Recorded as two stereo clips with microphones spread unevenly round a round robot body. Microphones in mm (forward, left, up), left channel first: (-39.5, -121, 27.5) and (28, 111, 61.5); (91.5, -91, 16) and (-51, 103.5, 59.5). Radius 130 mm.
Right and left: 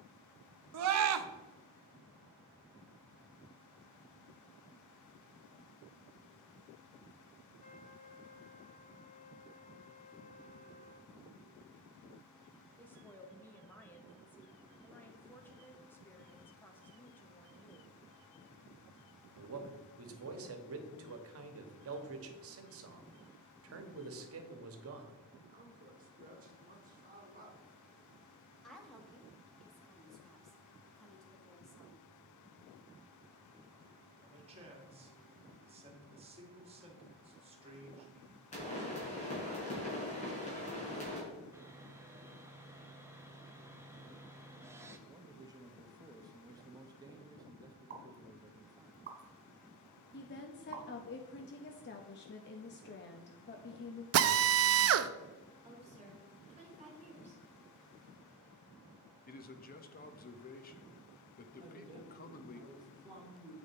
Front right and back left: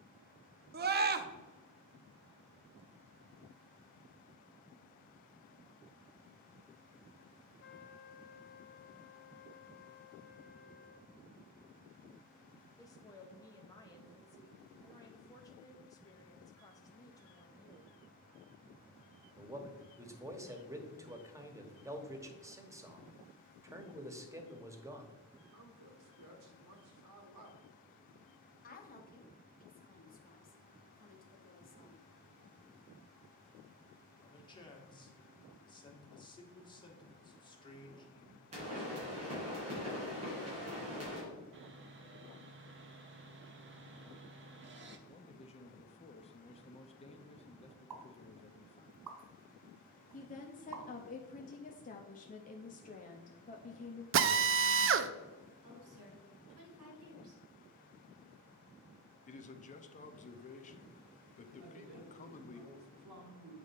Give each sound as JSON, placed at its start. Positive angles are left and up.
{"t": 0.7, "sound": "a scream", "azimuth_deg": 75, "distance_m": 0.8}
{"t": 7.6, "sound": "a trumpet", "azimuth_deg": -65, "distance_m": 1.3}
{"t": 12.8, "sound": "a woman speaking", "azimuth_deg": -55, "distance_m": 0.8}
{"t": 19.3, "sound": "a man speaking", "azimuth_deg": 45, "distance_m": 1.2}
{"t": 25.5, "sound": "a man speaking", "azimuth_deg": 135, "distance_m": 1.7}
{"t": 28.6, "sound": "a woman speaking", "azimuth_deg": -25, "distance_m": 1.5}
{"t": 34.2, "sound": "a man speaking", "azimuth_deg": 5, "distance_m": 1.6}
{"t": 38.5, "sound": "a pop", "azimuth_deg": -170, "distance_m": 4.0}
{"t": 41.5, "sound": "sawing", "azimuth_deg": 160, "distance_m": 0.7}
{"t": 45.1, "sound": "a man speaking", "azimuth_deg": -5, "distance_m": 0.7}
{"t": 47.9, "sound": "a pop", "azimuth_deg": 125, "distance_m": 1.9}
{"t": 50.1, "sound": "a woman speaking", "azimuth_deg": -90, "distance_m": 0.7}
{"t": 54.1, "sound": "a drill", "azimuth_deg": 90, "distance_m": 0.5}
{"t": 55.6, "sound": "a woman speaking", "azimuth_deg": 140, "distance_m": 3.5}
{"t": 59.3, "sound": "a man speaking", "azimuth_deg": -85, "distance_m": 0.8}
{"t": 61.6, "sound": "a man speaking", "azimuth_deg": 150, "distance_m": 2.5}